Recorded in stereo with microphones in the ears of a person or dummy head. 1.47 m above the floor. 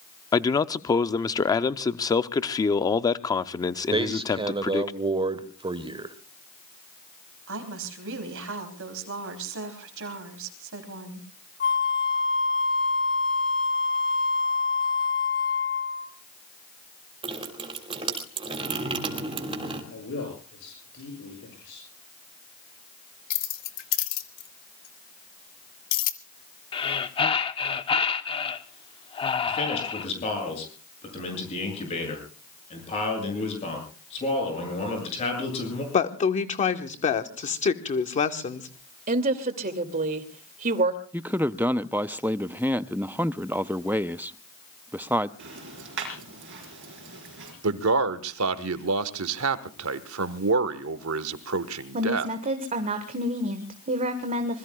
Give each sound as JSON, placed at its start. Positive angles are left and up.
{"t": 0.3, "sound": "a man speaking", "side_deg": 20, "distance_m": 0.6}
{"t": 3.9, "sound": "a man speaking", "side_deg": -25, "distance_m": 1.3}
{"t": 7.5, "sound": "a woman speaking", "side_deg": -70, "distance_m": 3.5}
{"t": 11.6, "sound": "a flute", "side_deg": 50, "distance_m": 1.4}
{"t": 17.2, "sound": "dripping", "side_deg": -30, "distance_m": 3.0}
{"t": 19.9, "sound": "a man speaking", "side_deg": 70, "distance_m": 8.0}
{"t": 23.3, "sound": "keys jangling", "side_deg": 60, "distance_m": 1.2}
{"t": 26.7, "sound": "breathing", "side_deg": 30, "distance_m": 0.9}
{"t": 29.5, "sound": "a man speaking", "side_deg": 35, "distance_m": 7.5}
{"t": 35.9, "sound": "a woman speaking", "side_deg": 35, "distance_m": 1.2}
{"t": 39.1, "sound": "a woman speaking", "side_deg": -40, "distance_m": 2.5}
{"t": 41.1, "sound": "a man speaking", "side_deg": -10, "distance_m": 0.6}
{"t": 45.4, "sound": "ticking", "side_deg": -60, "distance_m": 5.0}
{"t": 47.6, "sound": "a man speaking", "side_deg": -75, "distance_m": 1.2}
{"t": 51.9, "sound": "a woman speaking", "side_deg": -40, "distance_m": 1.4}